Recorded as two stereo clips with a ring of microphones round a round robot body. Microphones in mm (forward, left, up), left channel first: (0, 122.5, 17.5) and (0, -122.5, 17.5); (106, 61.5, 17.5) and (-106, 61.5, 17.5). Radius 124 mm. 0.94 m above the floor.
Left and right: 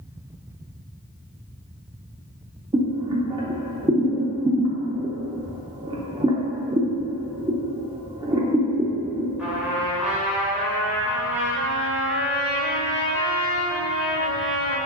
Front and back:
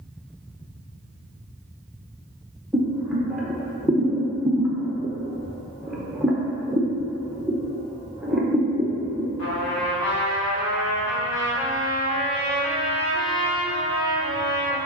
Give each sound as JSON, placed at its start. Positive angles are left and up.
{"t": 2.7, "sound": "boiling", "azimuth_deg": -100, "distance_m": 0.8}
{"t": 9.4, "sound": "a trumpet", "azimuth_deg": 0, "distance_m": 2.0}